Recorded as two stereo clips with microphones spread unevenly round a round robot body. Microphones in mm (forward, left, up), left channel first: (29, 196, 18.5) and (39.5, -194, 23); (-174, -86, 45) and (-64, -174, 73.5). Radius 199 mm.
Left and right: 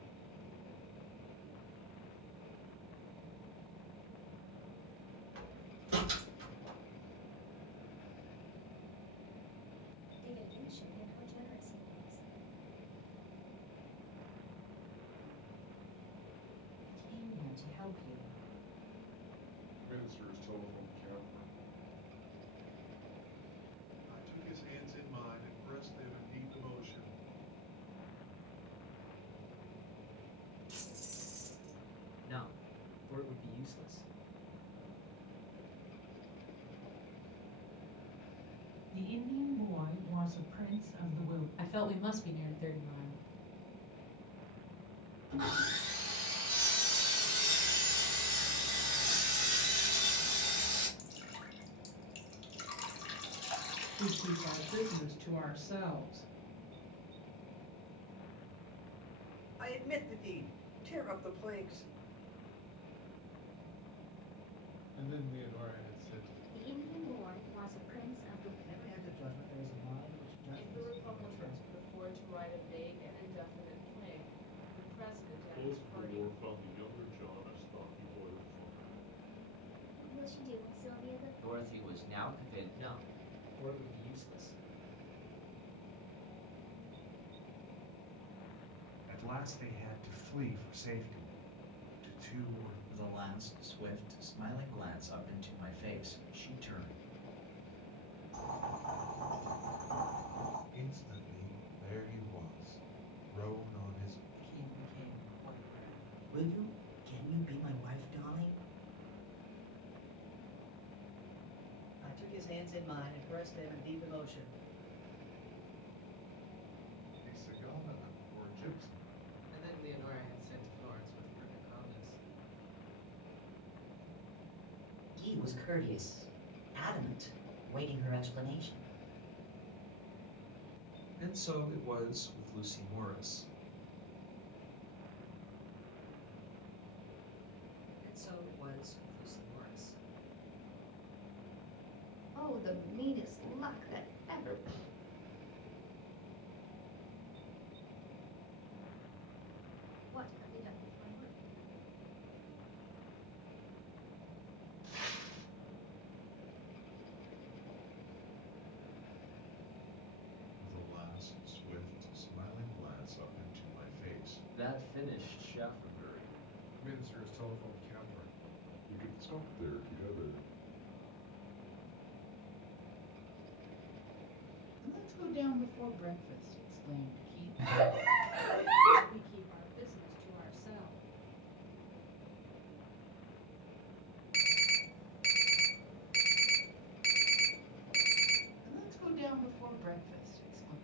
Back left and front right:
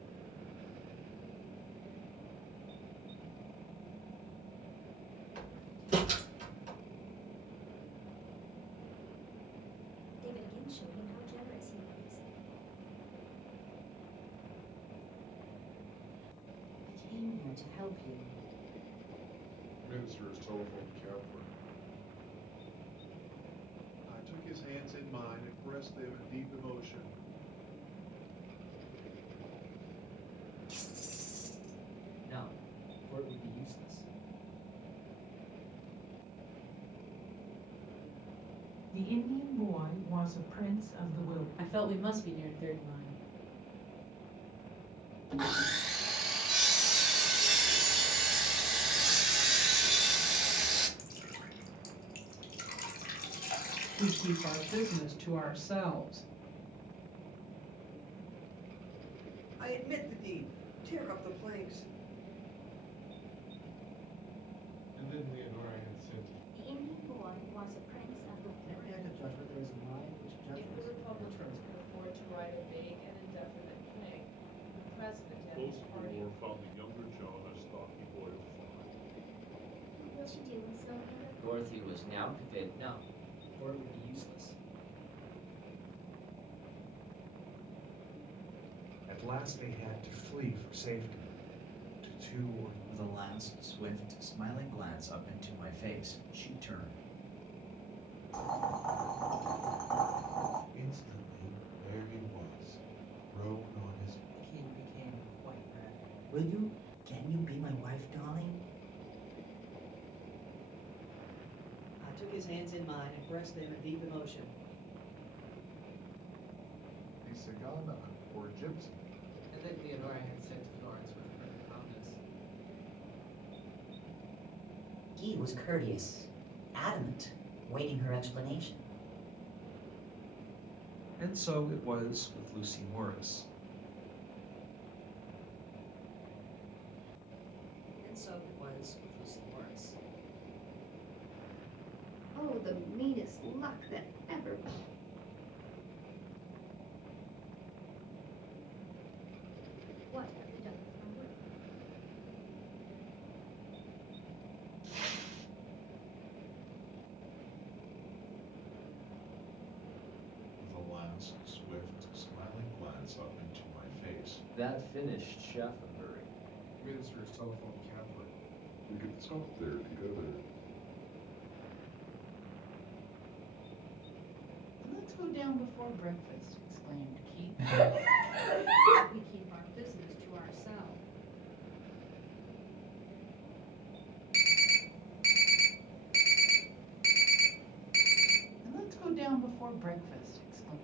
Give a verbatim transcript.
David Lynch showed him how generous he was. I came here to help you. Minister has telephoned Calvary. I took his hands in mine and pressed them in deep emotion. No, for it would be useless. The Indian boy was a prince of the wilderness. I felt we must be near Third Mile. We keep our business to ourselves. I admit the deed. Tear up the planks. And then Leonora had said, the Indian boy was a prince of the... In every act of judgment there is a mind which judges... If the Republicans could afford to write a vague and indefinite plague, the president and his party... Post-war found the younger John a stocky boy of five. What will she do, Sylvia the... Dorothy was now convinced... No, for it would be useless. At last they had to flee for safety. To two or... With a last, swift, smiling glance up into my face, she turned. Instantly, there he was, thrown on his... He became quite red. Will you... Can you be my wife, darling? I took his hands in mine and pressed them in deep emotion. A Sagana, or gypsy. And then Leonora had said to Florence with perfect calmness, Guy was courteous, adamant, waiting her explanation. And so it was with Lucy Morris. And so it was with Lucy Morris. Oh, the meanest luck that ever... What have they done with my work? With a last, swift, smiling glance up into my face. That finished Shaphambury. Minister's telephoned Calvary. We could stop there together. Let's go down before breakfast, exclaimed Keith. We keep our business to ourselves. Let's go down before breakfast, exclaimed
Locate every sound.
5.3 s a door slam: 75° right, 1.7 m
10.2 s a woman speaking: 135° right, 1.5 m
16.9 s a woman speaking: 115° right, 2 m
19.8 s a man speaking: 140° right, 1.4 m
24.1 s a man speaking: 100° right, 1.7 m
30.7 s keys jangling: 125° right, 2.0 m
32.3 s a man speaking: 100° left, 1.0 m
38.9 s a woman speaking: 160° right, 1.4 m
41.6 s a woman speaking: 40° left, 1.0 m
45.3 s sawing: 135° right, 1.0 m
51.0 s dripping: 155° left, 0.6 m
54.0 s a woman speaking: 145° right, 1.1 m
59.6 s a man speaking: straight ahead, 0.9 m
65.0 s a man speaking: 145° left, 1.5 m
66.5 s a woman speaking: 60° left, 1.2 m
68.6 s a man speaking: 160° left, 1.2 m
70.5 s a woman speaking: 160° left, 1.5 m
75.4 s a man speaking: 100° right, 0.9 m
80.0 s a woman speaking: 35° right, 1.3 m
81.4 s a man speaking: 75° right, 1.3 m
82.8 s a man speaking: 45° right, 1.2 m
89.1 s a man speaking: 90° right, 1.2 m
92.9 s a man speaking: 110° right, 1.6 m
98.3 s boiling: 140° right, 1.8 m
100.7 s a man speaking: 15° left, 1.0 m
104.3 s a woman speaking: 115° right, 1.9 m
106.3 s a man speaking: 115° right, 1.9 m
112.0 s a man speaking: 170° left, 1.1 m
117.2 s a man speaking: 105° right, 2 m
119.5 s a man speaking: 70° right, 1.7 m
125.2 s a man speaking: 145° right, 1.6 m
131.2 s a man speaking: 130° right, 1.0 m
138.0 s a man speaking: 40° right, 1.3 m
142.3 s a woman speaking: 25° left, 1.1 m
144.7 s a gunshot: 105° right, 1.9 m
150.1 s a woman speaking: 90° right, 1.7 m
154.8 s a whoosh: 50° right, 0.8 m
160.6 s a man speaking: 45° right, 1.2 m
164.6 s a man speaking: 115° right, 1.7 m
166.8 s a man speaking: 175° left, 1.8 m
168.9 s a man speaking: 115° right, 2 m
174.8 s a woman speaking: 155° left, 1.5 m
177.6 s a giggle: 55° right, 0.9 m
179.1 s a woman speaking: 100° right, 1.0 m
184.3 s an alarm: 10° left, 1.0 m
188.6 s a woman speaking: 125° right, 1.9 m